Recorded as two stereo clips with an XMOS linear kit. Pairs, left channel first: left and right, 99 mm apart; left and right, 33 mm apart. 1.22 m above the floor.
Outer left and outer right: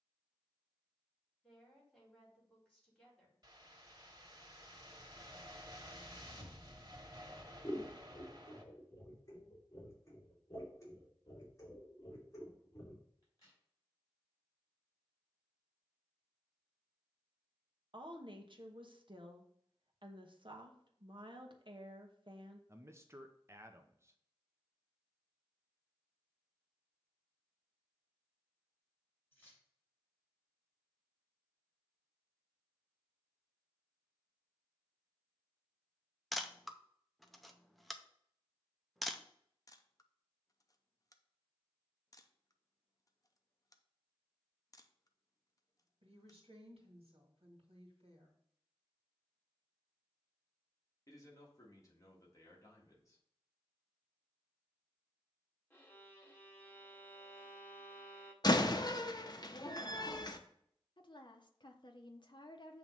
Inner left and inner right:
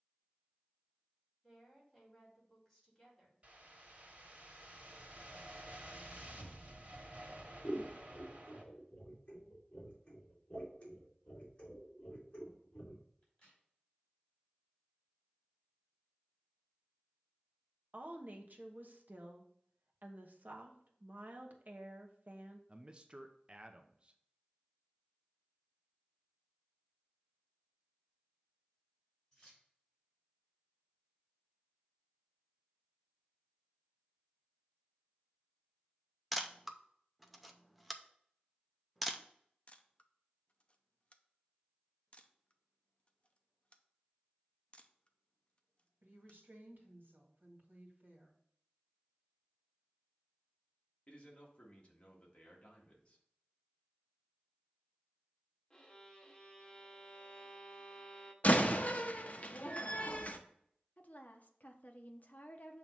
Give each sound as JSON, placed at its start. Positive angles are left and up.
{"t": 1.4, "sound": "a woman speaking", "side_deg": 10, "distance_m": 4.0}
{"t": 3.4, "sound": "a whoosh", "side_deg": -45, "distance_m": 1.4}
{"t": 7.6, "sound": "scissors", "side_deg": 35, "distance_m": 2.5}
{"t": 13.2, "sound": "a crack", "side_deg": 30, "distance_m": 4.0}
{"t": 17.9, "sound": "a woman speaking", "side_deg": -60, "distance_m": 1.0}
{"t": 22.7, "sound": "a man speaking", "side_deg": -30, "distance_m": 0.6}
{"t": 29.3, "sound": "keys jangling", "side_deg": 25, "distance_m": 3.5}
{"t": 36.3, "sound": "a camera shutter", "side_deg": 0, "distance_m": 0.6}
{"t": 39.7, "sound": "a camera shutter", "side_deg": 35, "distance_m": 0.5}
{"t": 46.0, "sound": "a woman speaking", "side_deg": -80, "distance_m": 2.0}
{"t": 51.1, "sound": "a man speaking", "side_deg": 35, "distance_m": 1.7}
{"t": 55.7, "sound": "a violin", "side_deg": 20, "distance_m": 0.8}
{"t": 58.4, "sound": "a door slam", "side_deg": 45, "distance_m": 0.6}
{"t": 61.0, "sound": "a woman speaking", "side_deg": 50, "distance_m": 0.8}